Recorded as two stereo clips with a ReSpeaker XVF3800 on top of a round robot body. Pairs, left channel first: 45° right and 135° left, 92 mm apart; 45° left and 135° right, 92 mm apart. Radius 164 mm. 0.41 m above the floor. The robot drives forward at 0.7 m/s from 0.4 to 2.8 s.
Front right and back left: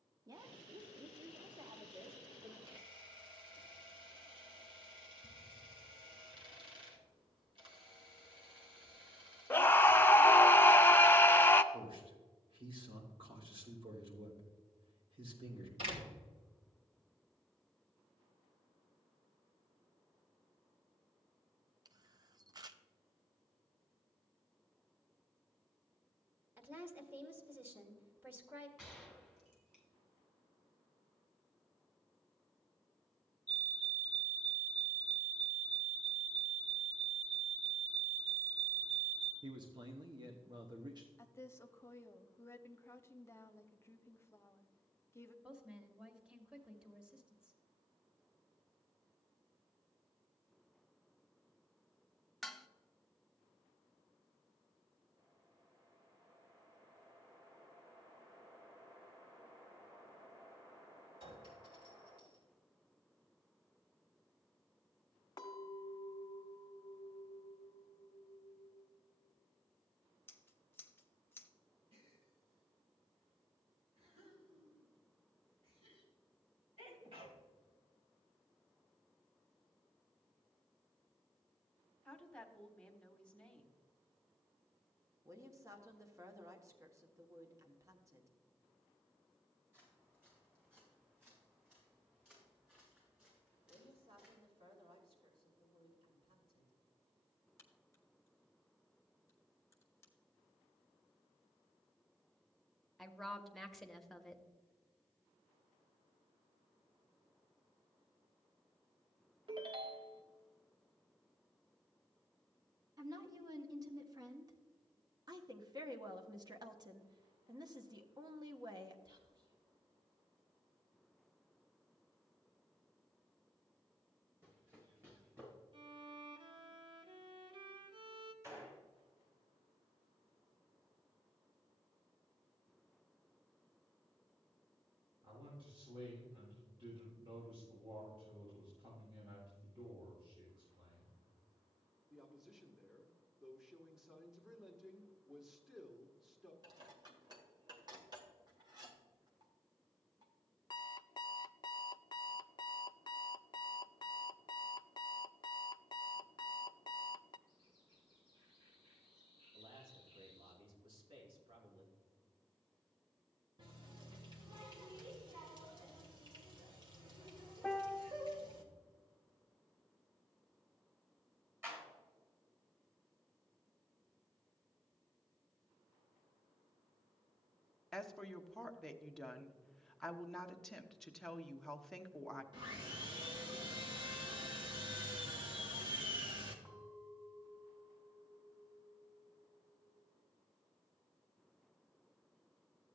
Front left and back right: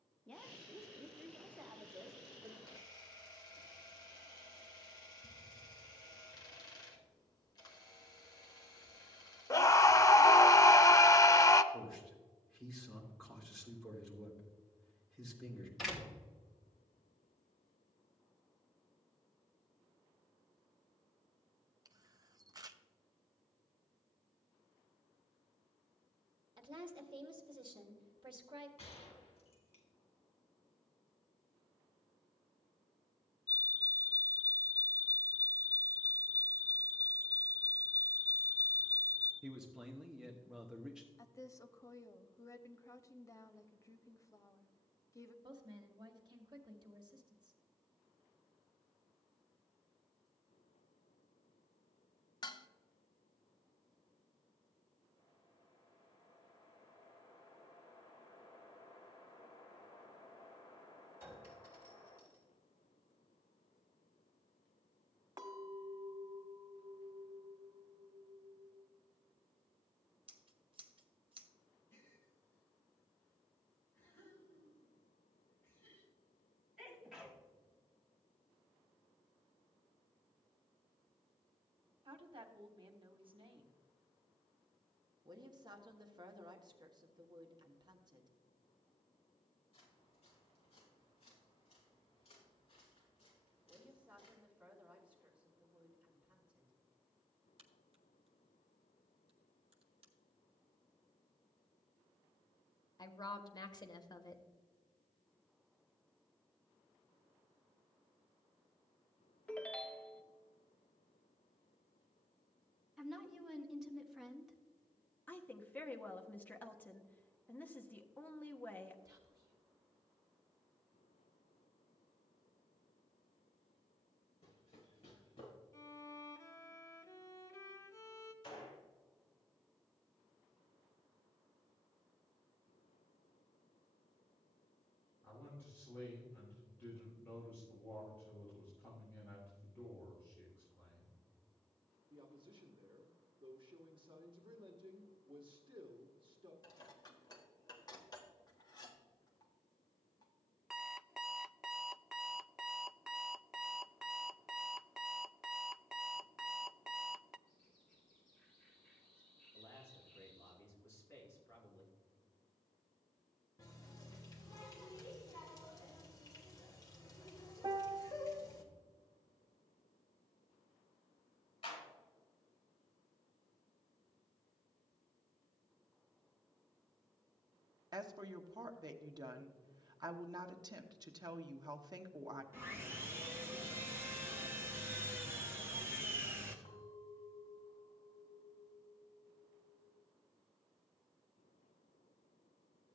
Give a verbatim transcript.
Yes, if, if you want to have a guest, but First, he sought cautiously for his weapon. His fingers At last, a famous physician prescribed. He was plainly yet rather rich. At this, Okoyo, who had been crouching down like a drooping flower, gave a Both man and wife came quickly to her assistance. How did that old man know his name? William sat on the further outskirts of the wood and panted. William sat on the further outskirts of the wood and panted. I robbed Maxineff of it. Have not you an intimate friend? I think very well of Mister Elton, and this is the only way. I went to sleep and didn't notice the water till it was coming in at the door, she explained. The opposition there, though showing signs of relenting, was still stubborn. The last of the great lobbies was space, probably. As for your part that you done, I will not attempt to tell you how thankful I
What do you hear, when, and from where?
0.3 s a woman speaking: 120° left, 0.9 m; by 2.6 s 165° left, 2.0 m
2.7 s a camera shutter: 95° left, 1.7 m
9.5 s a scream: 10° left, 0.9 m
11.7 s a man speaking: 130° left, 3 m
15.8 s a door slam: 135° left, 2.5 m
21.9 s a camera shutter: straight behind, 0.6 m
26.6 s a woman speaking: 160° right, 1.7 m
28.8 s a gunshot: 50° left, 2.5 m
33.5 s a fire alarm: 115° left, 2.5 m
39.4 s a man speaking: 145° left, 1.1 m
41.2 s a woman speaking: 5° left, 1.0 m
45.4 s a woman speaking: 150° right, 1.8 m
52.4 s dishes clattering: 45° left, 0.8 m
55.2 s a whoosh: 85° left, 2 m
61.2 s a clink: 165° left, 3.5 m
65.4 s a clink: 90° right, 1.3 m
70.3 s scissors: 110° right, 0.9 m
71.9 s a gasp: 115° left, 2.5 m
76.8 s a sneeze: 140° left, 3.5 m
82.0 s a woman speaking: 125° right, 1.6 m
85.2 s a woman speaking: 170° right, 1.4 m
89.7 s footsteps: 70° left, 3.5 m; by 94.4 s 60° left, 7 m
93.7 s a woman speaking: 150° left, 4.5 m
97.6 s a crack: 110° right, 0.7 m
103.0 s a woman speaking: 40° left, 1.3 m
109.5 s a ringtone: 120° left, 1.0 m
113.0 s a woman speaking: 140° left, 1.6 m
115.3 s a woman speaking: 110° left, 1.3 m
119.0 s whispering: 170° left, 3.5 m
124.4 s running footsteps: 65° left, 3 m; by 125.5 s 70° left, 4.5 m
125.7 s a violin: 105° left, 0.9 m
128.4 s a gunshot: 75° left, 3.5 m
135.2 s a man speaking: 115° left, 4.5 m
142.1 s a man speaking: 145° right, 1.5 m
146.6 s dishes clattering: 90° left, 1.7 m
150.7 s an alarm clock: 50° right, 0.5 m
157.5 s a bird: 125° left, 3 m
159.5 s a man speaking: 110° left, 2.5 m
163.6 s a running tap: 95° left, 1.8 m
167.6 s a piano: 125° right, 0.6 m
171.6 s a clap: 70° left, 4.5 m
177.9 s a woman speaking: 130° right, 1.1 m
182.5 s sawing: 165° left, 1.8 m
186.7 s a clink: 60° left, 3 m